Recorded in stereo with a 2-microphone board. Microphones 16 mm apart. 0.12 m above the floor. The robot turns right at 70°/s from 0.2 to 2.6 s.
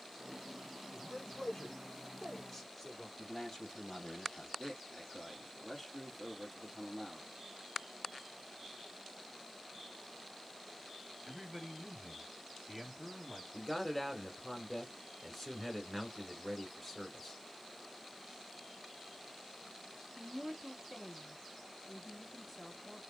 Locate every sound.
0.9 s a man speaking: 60° left, 3.5 m; by 3.1 s 175° left, 3.5 m
3.2 s a man speaking: 20° left (ahead or behind), 2.5 m
4.6 s a man speaking: 5° left (ahead or behind), 2.5 m
11.3 s a man speaking: 20° right (ahead or behind), 2 m
13.5 s a man speaking: 20° left (ahead or behind), 1.5 m
20.2 s a woman speaking: 5° right (ahead or behind), 1.7 m